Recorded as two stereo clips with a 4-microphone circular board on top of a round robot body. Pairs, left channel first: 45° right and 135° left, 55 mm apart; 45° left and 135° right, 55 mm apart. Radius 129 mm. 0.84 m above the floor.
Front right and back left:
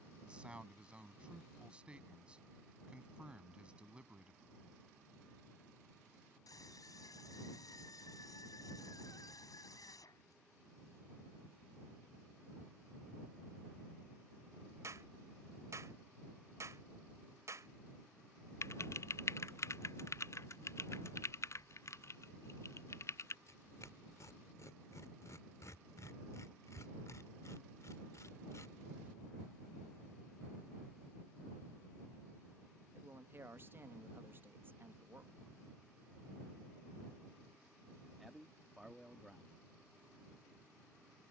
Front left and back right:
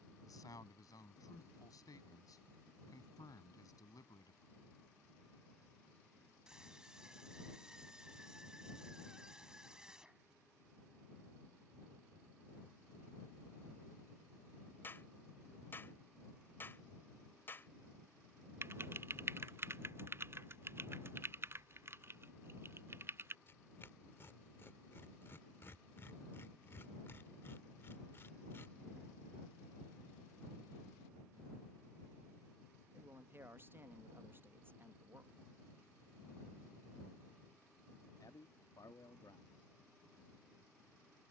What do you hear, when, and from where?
0.2 s a man speaking: 65° left
6.5 s a scream: 55° right
14.8 s a clap: 100° left
18.6 s typing on a keyboard: 85° right
23.5 s tearing paper: 5° right
32.9 s a man speaking: straight behind
38.2 s a man speaking: 50° left